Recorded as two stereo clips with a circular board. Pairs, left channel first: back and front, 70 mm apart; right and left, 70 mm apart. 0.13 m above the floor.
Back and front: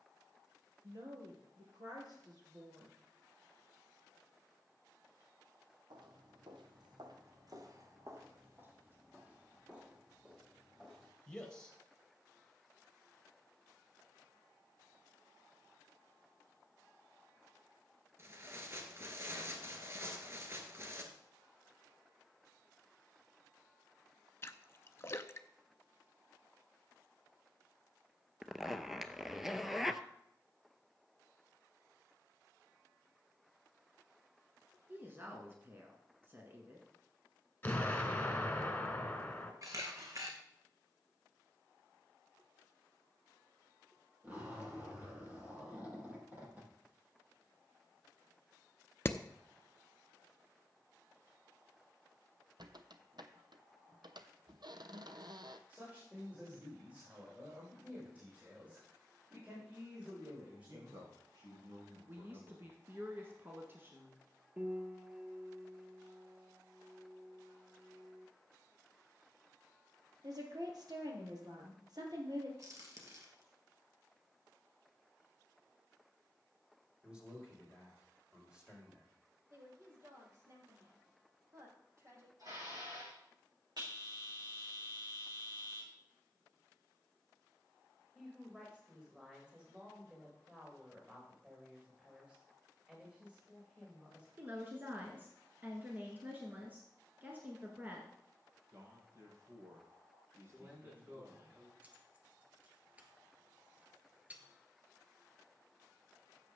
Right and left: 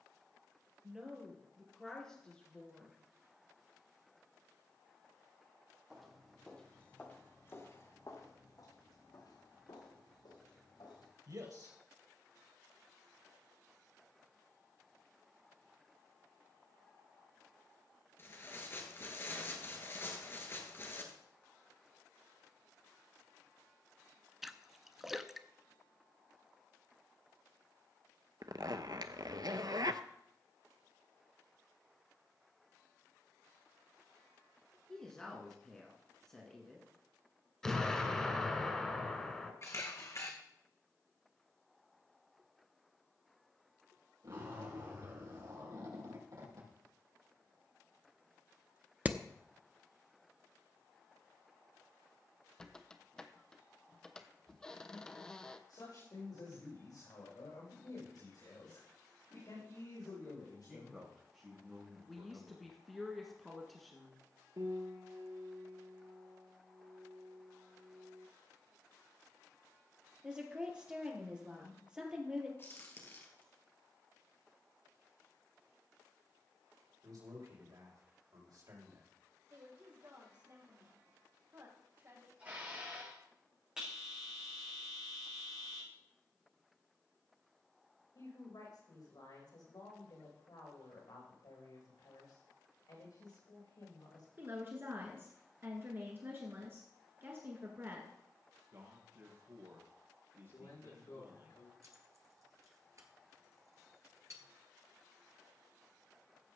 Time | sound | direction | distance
0.8 | a woman speaking | 15° left | 3 m
5.9 | footsteps | 5° left | 2 m
11.3 | a man speaking | 100° left | 3.5 m
18.2 | tearing paper | 45° right | 1.7 m
24.4 | a splash | 175° left | 0.6 m
28.4 | a zipper | 85° left | 0.6 m
34.9 | a woman speaking | 15° right | 1.8 m
37.6 | an explosion | 160° right | 1.5 m
39.6 | a camera shutter | 45° right | 1.8 m
44.2 | a zipper | 65° left | 4 m
49.0 | hammering | 145° left | 0.7 m
52.6 | a squeak | 10° right | 0.7 m
55.7 | a man speaking | 70° right | 7 m
60.7 | a man speaking | 5° left | 5 m
62.1 | a woman speaking | straight ahead | 1.5 m
64.6 | a piano | 65° left | 1.6 m
70.2 | a woman speaking | 15° left | 3.5 m
72.6 | a crack | 35° right | 2.5 m
77.0 | a man speaking | 75° left | 5.5 m
79.5 | a woman speaking | 45° left | 4 m
82.4 | dishes clattering | 25° left | 5.5 m
83.8 | a bell | 10° left | 5.5 m
88.2 | a woman speaking | 75° right | 7.5 m
94.4 | a woman speaking | 50° left | 1.7 m
98.7 | a man speaking | 45° left | 4 m
100.5 | a man speaking | 65° right | 6 m
101.8 | keys jangling | 65° left | 1.8 m